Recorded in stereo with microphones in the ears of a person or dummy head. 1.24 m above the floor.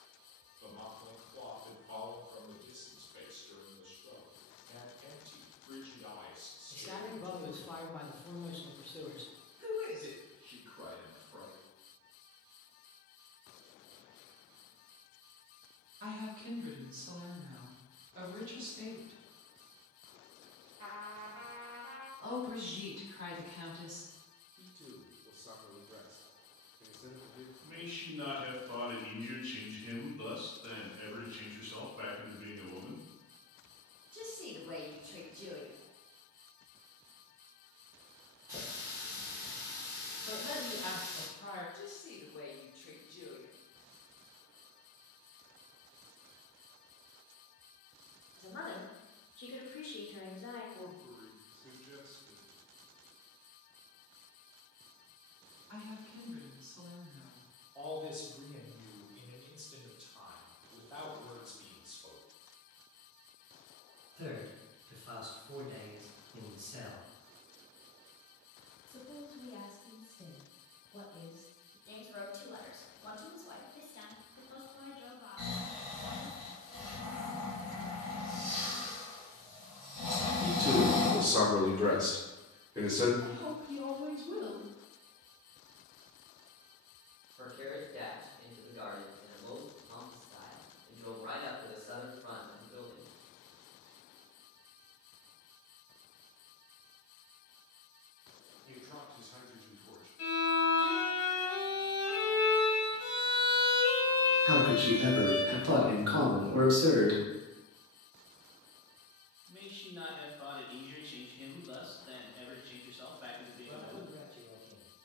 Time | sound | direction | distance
0.6 | a man speaking | 65° right (ahead or behind) | 1.4 m
6.7 | a man speaking | 5° left (ahead or behind) | 0.6 m
9.6 | a man speaking | 15° right (ahead or behind) | 1.3 m
16.0 | a woman speaking | 45° right (ahead or behind) | 1.2 m
20.8 | a trumpet | 60° right (ahead or behind) | 0.6 m
22.2 | a woman speaking | 85° right | 1.6 m
24.6 | a man speaking | 50° right (ahead or behind) | 0.8 m
27.6 | a man speaking | 65° right (ahead or behind) | 1.4 m
34.1 | a woman speaking | 80° right | 1.4 m
38.5 | a running tap | 20° right (ahead or behind) | 0.7 m
40.3 | a man speaking | 85° right | 1.4 m
41.7 | a woman speaking | 55° left (ahead or behind) | 0.8 m
48.4 | a woman speaking | 55° left (ahead or behind) | 0.8 m
50.7 | a man speaking | 5° left (ahead or behind) | 0.7 m
55.7 | a woman speaking | 80° right | 1.7 m
57.8 | a man speaking | 10° right (ahead or behind) | 0.6 m
64.2 | a man speaking | 80° right | 1.7 m
68.9 | a woman speaking | 30° left (ahead or behind) | 0.9 m
71.9 | a woman speaking | 20° left (ahead or behind) | 1.1 m
73.7 | a woman speaking | 70° left (ahead or behind) | 0.8 m
75.4 | snoring | 50° right (ahead or behind) | 1.7 m
80.4 | a man speaking | 25° right (ahead or behind) | 0.8 m
83.2 | a woman speaking | 50° right (ahead or behind) | 0.8 m
87.4 | a man speaking | 45° right (ahead or behind) | 1.3 m
98.7 | a man speaking | 25° right (ahead or behind) | 1.1 m
100.2 | a violin | 75° left (ahead or behind) | 1.0 m
104.5 | a man speaking | 80° right | 1.0 m
109.5 | a man speaking | 15° right (ahead or behind) | 0.9 m
113.7 | a man speaking | 50° right (ahead or behind) | 1.3 m